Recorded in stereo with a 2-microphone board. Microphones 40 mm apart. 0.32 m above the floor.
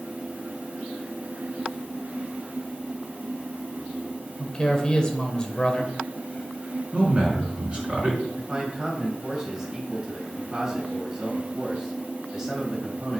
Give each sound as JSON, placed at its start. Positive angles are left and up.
{"t": 4.4, "sound": "a man speaking", "side_deg": 20, "distance_m": 1.0}
{"t": 6.9, "sound": "a man speaking", "side_deg": -25, "distance_m": 3.0}
{"t": 8.4, "sound": "a man speaking", "side_deg": -15, "distance_m": 2.5}